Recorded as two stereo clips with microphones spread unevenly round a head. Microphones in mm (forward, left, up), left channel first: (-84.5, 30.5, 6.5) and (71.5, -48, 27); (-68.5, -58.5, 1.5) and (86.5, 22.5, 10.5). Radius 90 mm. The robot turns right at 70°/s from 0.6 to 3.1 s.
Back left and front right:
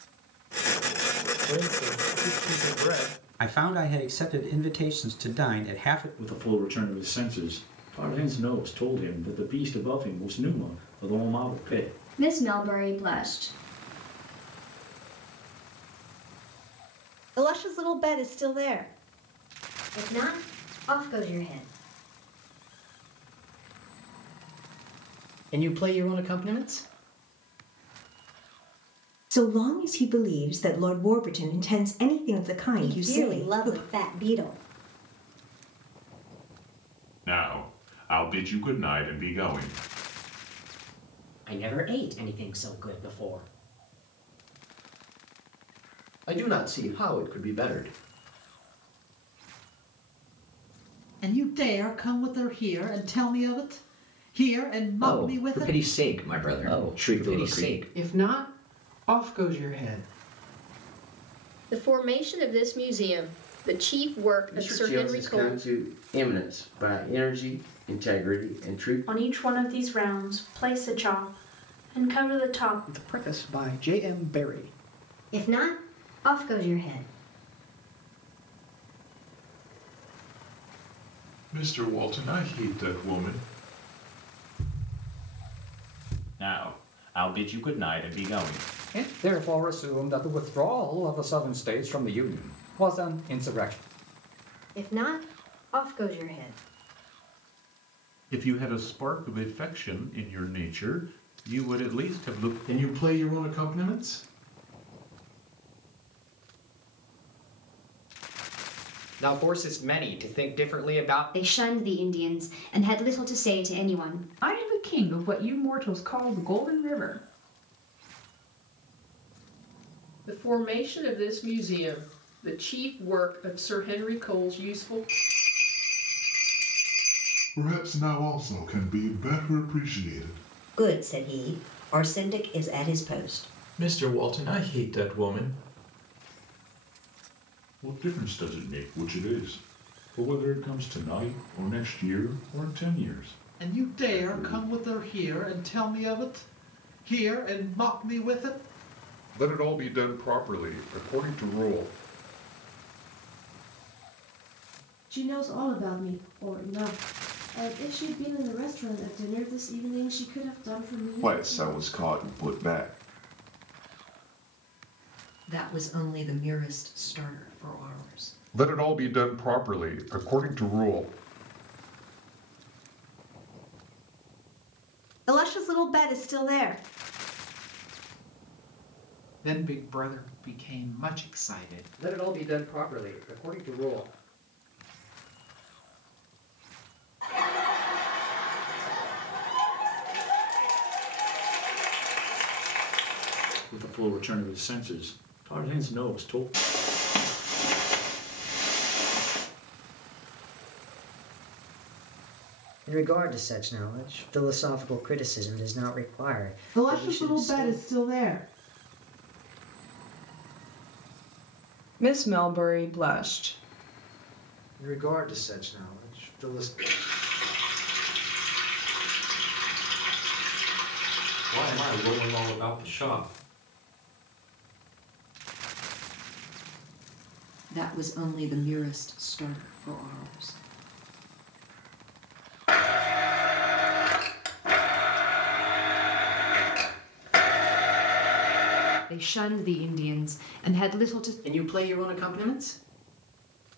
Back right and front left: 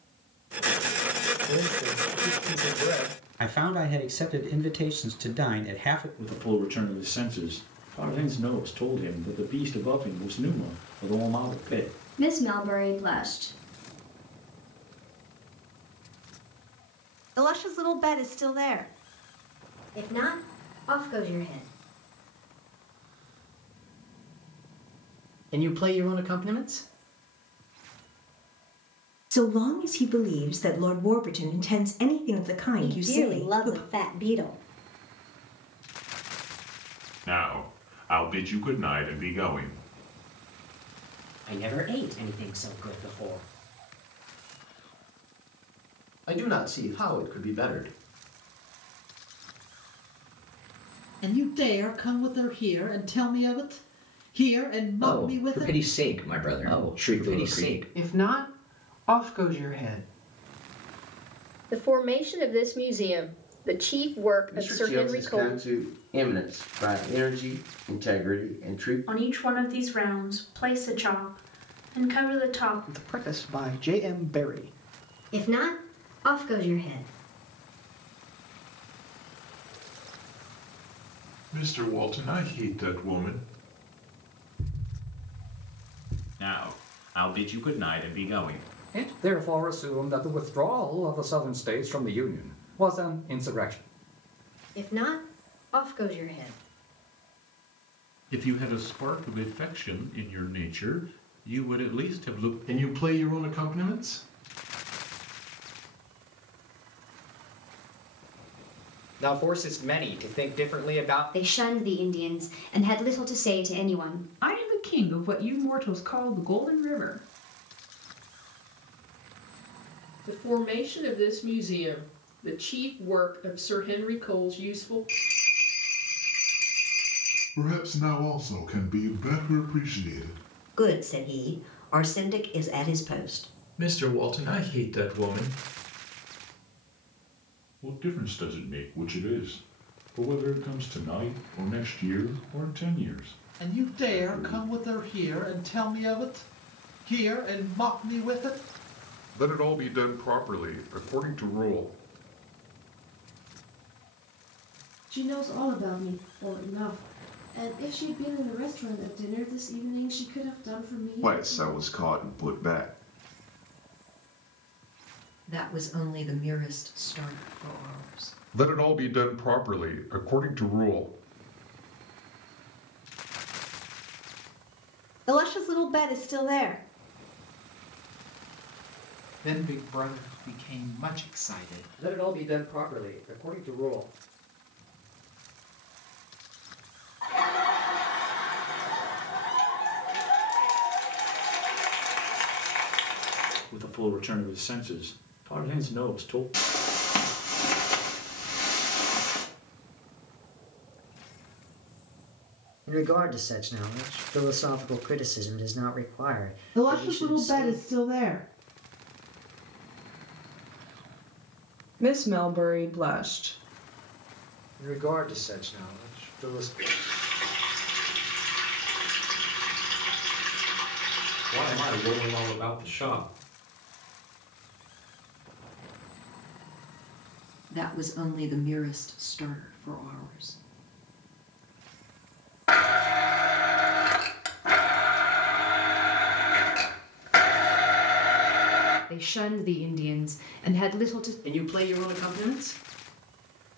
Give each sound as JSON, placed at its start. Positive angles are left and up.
{"t": 1.5, "sound": "a man speaking", "azimuth_deg": 55, "distance_m": 0.8}
{"t": 3.4, "sound": "a man speaking", "azimuth_deg": -20, "distance_m": 0.9}
{"t": 6.2, "sound": "a man speaking", "azimuth_deg": 125, "distance_m": 3.0}
{"t": 12.2, "sound": "a woman speaking", "azimuth_deg": 175, "distance_m": 2.5}
{"t": 17.4, "sound": "a woman speaking", "azimuth_deg": 35, "distance_m": 0.6}
{"t": 19.9, "sound": "a woman speaking", "azimuth_deg": 140, "distance_m": 1.4}
{"t": 25.5, "sound": "a man speaking", "azimuth_deg": 90, "distance_m": 1.0}
{"t": 29.3, "sound": "a woman speaking", "azimuth_deg": 175, "distance_m": 1.4}
{"t": 32.8, "sound": "a woman speaking", "azimuth_deg": -90, "distance_m": 0.6}
{"t": 37.3, "sound": "a man speaking", "azimuth_deg": 110, "distance_m": 2.5}
{"t": 41.5, "sound": "a woman speaking", "azimuth_deg": 130, "distance_m": 3.0}
{"t": 46.3, "sound": "a man speaking", "azimuth_deg": -165, "distance_m": 1.7}
{"t": 51.2, "sound": "a man speaking", "azimuth_deg": 150, "distance_m": 2.5}
{"t": 55.0, "sound": "a man speaking", "azimuth_deg": 165, "distance_m": 1.6}
{"t": 56.6, "sound": "a man speaking", "azimuth_deg": 25, "distance_m": 0.6}
{"t": 58.0, "sound": "a woman speaking", "azimuth_deg": -75, "distance_m": 0.8}
{"t": 61.7, "sound": "a woman speaking", "azimuth_deg": -50, "distance_m": 0.6}
{"t": 64.5, "sound": "a man speaking", "azimuth_deg": 125, "distance_m": 1.1}
{"t": 69.1, "sound": "a woman speaking", "azimuth_deg": -155, "distance_m": 2.0}
{"t": 72.9, "sound": "a man speaking", "azimuth_deg": 120, "distance_m": 0.6}
{"t": 75.3, "sound": "a woman speaking", "azimuth_deg": 120, "distance_m": 2.5}
{"t": 81.5, "sound": "a man speaking", "azimuth_deg": 130, "distance_m": 2.5}
{"t": 84.6, "sound": "an explosion", "azimuth_deg": -10, "distance_m": 0.6}
{"t": 86.4, "sound": "a man speaking", "azimuth_deg": -135, "distance_m": 1.5}
{"t": 88.9, "sound": "a man speaking", "azimuth_deg": 100, "distance_m": 1.4}
{"t": 94.8, "sound": "a woman speaking", "azimuth_deg": -125, "distance_m": 1.0}
{"t": 98.3, "sound": "a man speaking", "azimuth_deg": -130, "distance_m": 1.2}
{"t": 102.7, "sound": "a man speaking", "azimuth_deg": 115, "distance_m": 2.5}
{"t": 109.2, "sound": "a man speaking", "azimuth_deg": 165, "distance_m": 0.8}
{"t": 111.3, "sound": "a woman speaking", "azimuth_deg": 160, "distance_m": 1.3}
{"t": 114.4, "sound": "a woman speaking", "azimuth_deg": -135, "distance_m": 1.5}
{"t": 120.3, "sound": "a woman speaking", "azimuth_deg": 150, "distance_m": 2.0}
{"t": 125.1, "sound": "a bell", "azimuth_deg": 165, "distance_m": 0.9}
{"t": 127.6, "sound": "a man speaking", "azimuth_deg": -150, "distance_m": 1.5}
{"t": 130.8, "sound": "a woman speaking", "azimuth_deg": -145, "distance_m": 1.5}
{"t": 133.8, "sound": "a man speaking", "azimuth_deg": -140, "distance_m": 2.5}
{"t": 137.8, "sound": "a man speaking", "azimuth_deg": 125, "distance_m": 3.0}
{"t": 143.6, "sound": "a man speaking", "azimuth_deg": 140, "distance_m": 1.6}
{"t": 149.3, "sound": "a man speaking", "azimuth_deg": -165, "distance_m": 1.0}
{"t": 155.1, "sound": "a woman speaking", "azimuth_deg": 165, "distance_m": 3.0}
{"t": 161.2, "sound": "a man speaking", "azimuth_deg": -140, "distance_m": 1.6}
{"t": 165.5, "sound": "a woman speaking", "azimuth_deg": 125, "distance_m": 2.5}
{"t": 168.5, "sound": "a man speaking", "azimuth_deg": -125, "distance_m": 1.1}
{"t": 175.3, "sound": "a woman speaking", "azimuth_deg": 140, "distance_m": 0.7}
{"t": 179.4, "sound": "a woman speaking", "azimuth_deg": 160, "distance_m": 1.3}
{"t": 182.0, "sound": "a man speaking", "azimuth_deg": 135, "distance_m": 2.5}
{"t": 187.2, "sound": "laughter", "azimuth_deg": -165, "distance_m": 0.9}
{"t": 193.7, "sound": "a man speaking", "azimuth_deg": 160, "distance_m": 1.5}
{"t": 196.5, "sound": "a whoosh", "azimuth_deg": -170, "distance_m": 1.1}
{"t": 202.9, "sound": "a man speaking", "azimuth_deg": 10, "distance_m": 0.6}
{"t": 206.8, "sound": "a woman speaking", "azimuth_deg": 95, "distance_m": 1.6}
{"t": 212.0, "sound": "a woman speaking", "azimuth_deg": 105, "distance_m": 1.2}
{"t": 214.8, "sound": "a man speaking", "azimuth_deg": 120, "distance_m": 1.2}
{"t": 216.8, "sound": "a running tap", "azimuth_deg": 125, "distance_m": 1.7}
{"t": 221.5, "sound": "a man speaking", "azimuth_deg": 135, "distance_m": 1.9}
{"t": 227.7, "sound": "a woman speaking", "azimuth_deg": 165, "distance_m": 2.0}
{"t": 232.7, "sound": "a blender", "azimuth_deg": -165, "distance_m": 0.8}
{"t": 239.1, "sound": "a woman speaking", "azimuth_deg": 160, "distance_m": 0.6}
{"t": 241.4, "sound": "a man speaking", "azimuth_deg": 140, "distance_m": 3.5}